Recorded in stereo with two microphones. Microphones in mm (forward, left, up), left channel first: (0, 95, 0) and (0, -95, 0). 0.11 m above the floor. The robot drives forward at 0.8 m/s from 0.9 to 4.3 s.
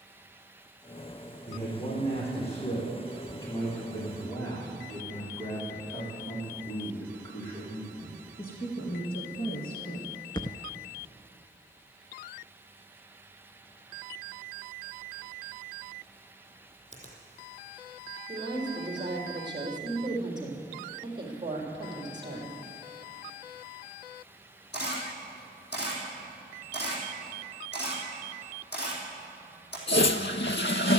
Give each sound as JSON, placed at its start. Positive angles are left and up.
{"t": 1.5, "sound": "a man speaking", "side_deg": 35, "distance_m": 5.5}
{"t": 8.4, "sound": "a woman speaking", "side_deg": 50, "distance_m": 3.0}
{"t": 10.3, "sound": "a thud", "side_deg": 25, "distance_m": 0.6}
{"t": 16.9, "sound": "a finger snap", "side_deg": 30, "distance_m": 3.5}
{"t": 18.3, "sound": "a woman speaking", "side_deg": -25, "distance_m": 3.5}
{"t": 24.7, "sound": "a camera shutter", "side_deg": 65, "distance_m": 3.5}
{"t": 29.9, "sound": "a toilet flushing", "side_deg": 80, "distance_m": 0.5}